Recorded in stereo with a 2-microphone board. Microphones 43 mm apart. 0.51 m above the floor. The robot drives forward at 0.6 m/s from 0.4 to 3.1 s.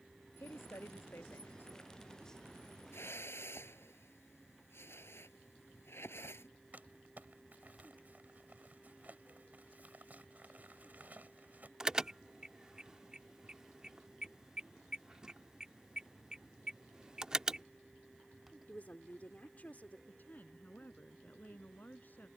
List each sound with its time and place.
0.4 s a woman speaking: 65° left (ahead or behind); by 1.9 s 60° left (ahead or behind)
2.9 s a whoosh: 70° left (ahead or behind)
6.7 s crumpling: 40° right (ahead or behind)
11.8 s an alarm: 15° right (ahead or behind)
18.7 s a woman speaking: 40° left (ahead or behind)
20.1 s a woman speaking: 40° left (ahead or behind)